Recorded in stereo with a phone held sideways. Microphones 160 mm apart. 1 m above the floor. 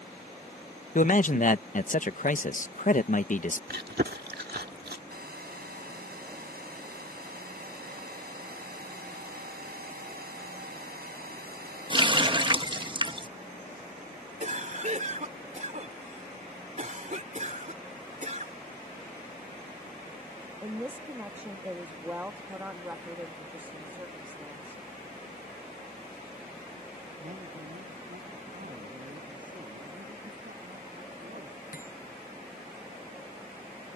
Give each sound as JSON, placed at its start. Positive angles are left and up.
{"t": 0.9, "sound": "a man speaking", "side_deg": 55}
{"t": 3.7, "sound": "chewing", "side_deg": -90}
{"t": 5.1, "sound": "a hair dryer", "side_deg": -75}
{"t": 11.9, "sound": "a running tap", "side_deg": -30}
{"t": 14.4, "sound": "a cough", "side_deg": -50}
{"t": 20.6, "sound": "a woman speaking", "side_deg": -15}
{"t": 27.2, "sound": "a man speaking", "side_deg": -55}
{"t": 31.7, "sound": "cutlery clinking", "side_deg": 60}